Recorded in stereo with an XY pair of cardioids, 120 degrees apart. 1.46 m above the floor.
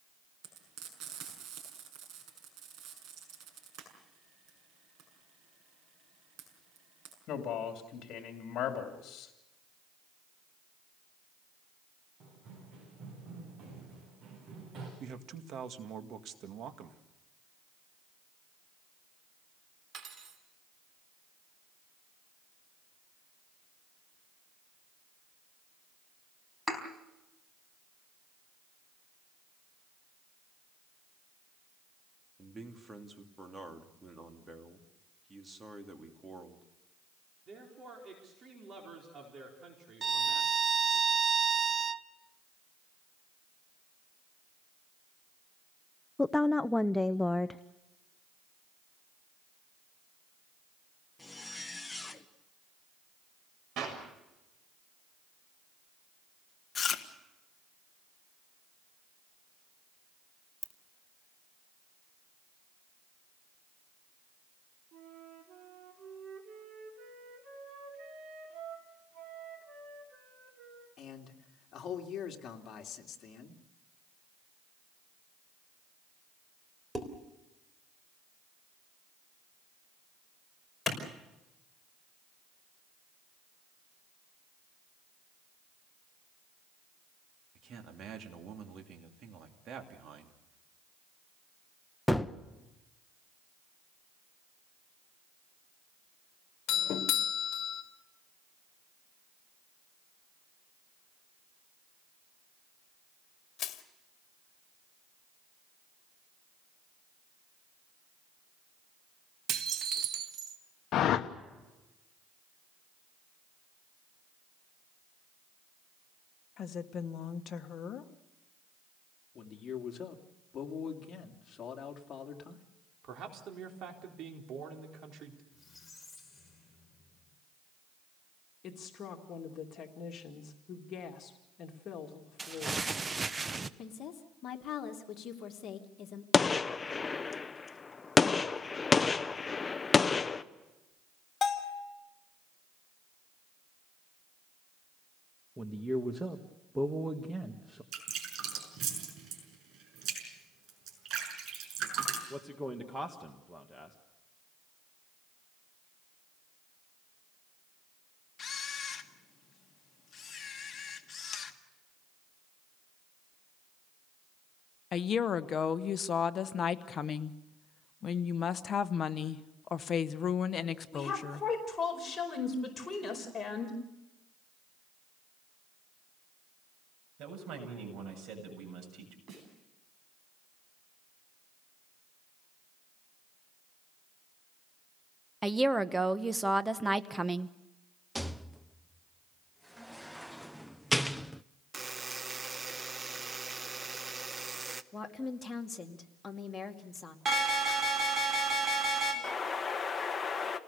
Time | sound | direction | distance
0.4 | frying | 70° right | 6.5 m
7.3 | a man speaking | 60° left | 3 m
12.2 | running footsteps | 50° right | 8.5 m
15.0 | a man speaking | 60° right | 2.0 m
19.9 | cutlery clinking | 55° right | 2.5 m
26.7 | a thud | 5° right | 4 m
32.4 | a man speaking | 20° right | 2.5 m
37.5 | a man speaking | 40° right | 4.5 m
40.0 | a violin | 30° right | 0.6 m
46.2 | a woman speaking | 10° left | 0.5 m
51.2 | a zipper | 10° left | 1.5 m
53.8 | a clap | 65° right | 7 m
56.8 | chewing | 40° left | 1.6 m
60.6 | a ringtone | 10° left | 2 m
64.9 | a flute | 55° right | 5 m
71.0 | a man speaking | 55° left | 2.5 m
77.0 | dishes clattering | 10° right | 3.5 m
80.9 | a clap | 20° left | 5.5 m
87.5 | a man speaking | 60° right | 3 m
92.1 | a gunshot | 5° left | 0.9 m
96.7 | a doorbell | 70° left | 2.0 m
103.6 | crushing | 70° left | 2 m
109.5 | dishes clattering | 60° right | 1.3 m
110.9 | a whoosh | 65° left | 1.2 m
116.6 | a woman speaking | 55° left | 1.5 m
119.3 | a man speaking | 45° left | 2.5 m
123.0 | a man speaking | 65° right | 4 m
125.5 | a squeak | 10° left | 4.5 m
128.6 | a woman speaking | 55° left | 2.5 m
132.4 | crumpling | 20° right | 1.0 m
133.8 | a woman speaking | 60° left | 1.9 m
136.3 | a gunshot | 30° left | 0.6 m
141.4 | a bell | 35° left | 3.5 m
145.6 | a man speaking | 10° right | 1.7 m
147.9 | dripping | 60° right | 6 m
152.3 | a man speaking | 5° right | 1.8 m
158.4 | a camera shutter | 40° left | 1.8 m
164.9 | a woman speaking | 45° left | 1.0 m
170.9 | a woman speaking | 25° left | 5 m
177.2 | a man speaking | 65° right | 7.5 m
179.3 | a snare drum | 50° right | 9.5 m
185.4 | a woman speaking | 10° right | 1.0 m
188.2 | a rattle | straight ahead | 0.5 m
191.7 | a buzzer | 20° right | 0.9 m
194.9 | a woman speaking | 25° left | 2.5 m
197.2 | an alarm | 30° right | 6 m
199.2 | an explosion | 35° left | 1.2 m